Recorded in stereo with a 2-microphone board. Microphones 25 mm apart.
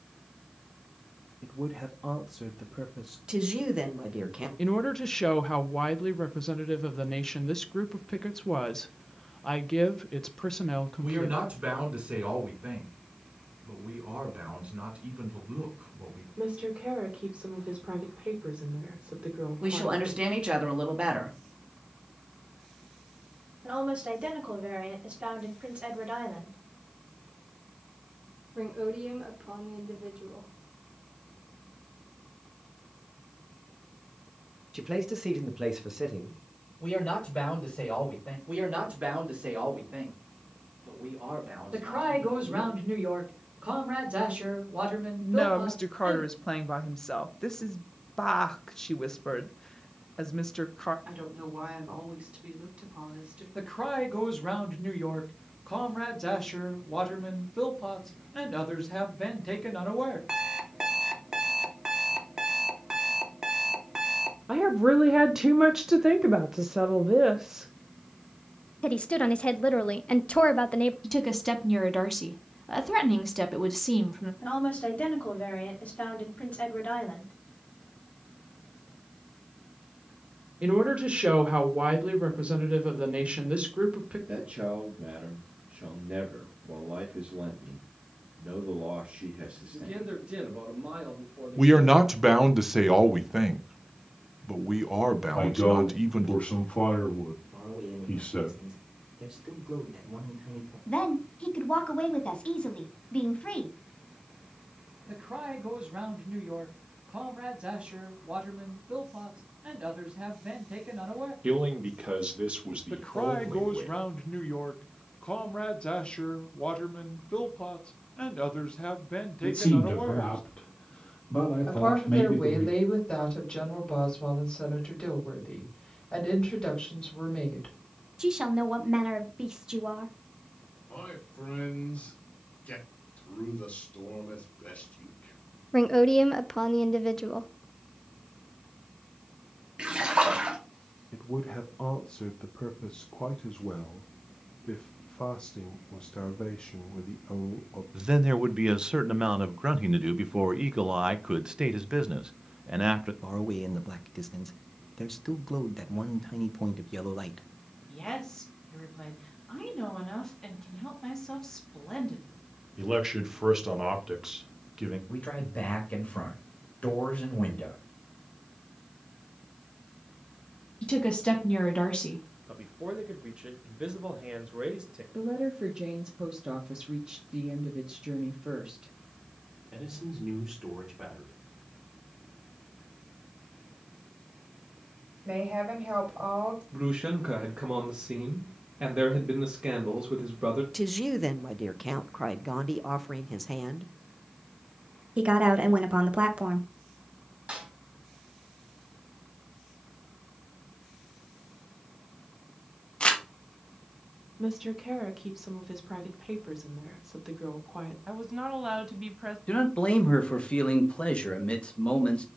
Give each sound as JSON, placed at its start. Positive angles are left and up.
{"t": 1.4, "sound": "a man speaking", "side_deg": -10, "distance_m": 0.6}
{"t": 3.3, "sound": "a woman speaking", "side_deg": -40, "distance_m": 1.2}
{"t": 4.6, "sound": "a woman speaking", "side_deg": 15, "distance_m": 0.6}
{"t": 11.0, "sound": "a man speaking", "side_deg": -65, "distance_m": 3.0}
{"t": 16.4, "sound": "a woman speaking", "side_deg": -75, "distance_m": 3.0}
{"t": 19.6, "sound": "a woman speaking", "side_deg": -45, "distance_m": 1.5}
{"t": 23.6, "sound": "a woman speaking", "side_deg": -60, "distance_m": 3.0}
{"t": 28.6, "sound": "a woman speaking", "side_deg": -45, "distance_m": 1.4}
{"t": 34.7, "sound": "a man speaking", "side_deg": -15, "distance_m": 1.1}
{"t": 36.8, "sound": "a man speaking", "side_deg": 40, "distance_m": 3.5}
{"t": 38.5, "sound": "a man speaking", "side_deg": -75, "distance_m": 3.0}
{"t": 41.7, "sound": "a man speaking", "side_deg": -75, "distance_m": 3.0}
{"t": 45.2, "sound": "a woman speaking", "side_deg": 20, "distance_m": 0.7}
{"t": 51.0, "sound": "a woman speaking", "side_deg": -70, "distance_m": 4.0}
{"t": 53.5, "sound": "a man speaking", "side_deg": 10, "distance_m": 1.8}
{"t": 60.3, "sound": "an alarm clock", "side_deg": -25, "distance_m": 0.9}
{"t": 64.5, "sound": "a woman speaking", "side_deg": -20, "distance_m": 0.5}
{"t": 68.8, "sound": "a woman speaking", "side_deg": 50, "distance_m": 0.6}
{"t": 71.0, "sound": "a woman speaking", "side_deg": 5, "distance_m": 0.7}
{"t": 74.4, "sound": "a woman speaking", "side_deg": 75, "distance_m": 2.5}
{"t": 80.6, "sound": "a woman speaking", "side_deg": -55, "distance_m": 1.5}
{"t": 84.3, "sound": "a man speaking", "side_deg": -55, "distance_m": 3.0}
{"t": 89.6, "sound": "a man speaking", "side_deg": -75, "distance_m": 1.8}
{"t": 91.6, "sound": "a man speaking", "side_deg": -15, "distance_m": 0.7}
{"t": 95.3, "sound": "a man speaking", "side_deg": 80, "distance_m": 1.4}
{"t": 97.5, "sound": "a man speaking", "side_deg": -30, "distance_m": 2.5}
{"t": 100.9, "sound": "a woman speaking", "side_deg": 50, "distance_m": 1.2}
{"t": 105.1, "sound": "a man speaking", "side_deg": -50, "distance_m": 1.8}
{"t": 111.4, "sound": "a man speaking", "side_deg": -60, "distance_m": 1.2}
{"t": 112.9, "sound": "a man speaking", "side_deg": 45, "distance_m": 1.0}
{"t": 119.4, "sound": "a man speaking", "side_deg": 75, "distance_m": 1.7}
{"t": 121.7, "sound": "a woman speaking", "side_deg": 40, "distance_m": 3.5}
{"t": 128.2, "sound": "a woman speaking", "side_deg": -30, "distance_m": 0.9}
{"t": 130.9, "sound": "a man speaking", "side_deg": 75, "distance_m": 2.5}
{"t": 135.7, "sound": "a woman speaking", "side_deg": 20, "distance_m": 0.5}
{"t": 139.8, "sound": "a splash", "side_deg": -50, "distance_m": 1.1}
{"t": 141.1, "sound": "a man speaking", "side_deg": 40, "distance_m": 0.6}
{"t": 147.9, "sound": "a man speaking", "side_deg": -35, "distance_m": 0.5}
{"t": 153.2, "sound": "a man speaking", "side_deg": 10, "distance_m": 0.6}
{"t": 157.9, "sound": "a woman speaking", "side_deg": 15, "distance_m": 2.0}
{"t": 162.8, "sound": "a man speaking", "side_deg": -20, "distance_m": 1.3}
{"t": 165.1, "sound": "a man speaking", "side_deg": 75, "distance_m": 1.8}
{"t": 170.8, "sound": "a woman speaking", "side_deg": 45, "distance_m": 1.2}
{"t": 172.5, "sound": "a man speaking", "side_deg": -40, "distance_m": 0.9}
{"t": 175.1, "sound": "a woman speaking", "side_deg": -45, "distance_m": 1.0}
{"t": 179.7, "sound": "a man speaking", "side_deg": -25, "distance_m": 2.5}
{"t": 185.2, "sound": "a woman speaking", "side_deg": -65, "distance_m": 4.0}
{"t": 186.7, "sound": "a man speaking", "side_deg": -50, "distance_m": 1.2}
{"t": 190.7, "sound": "a woman speaking", "side_deg": 0, "distance_m": 0.6}
{"t": 195.2, "sound": "a woman speaking", "side_deg": -60, "distance_m": 0.9}
{"t": 197.5, "sound": "a snare drum", "side_deg": -65, "distance_m": 4.0}
{"t": 203.0, "sound": "crumpling", "side_deg": 45, "distance_m": 1.3}
{"t": 204.4, "sound": "a woman speaking", "side_deg": -15, "distance_m": 1.4}
{"t": 208.1, "sound": "a woman speaking", "side_deg": -20, "distance_m": 1.2}
{"t": 209.5, "sound": "a man speaking", "side_deg": 50, "distance_m": 1.2}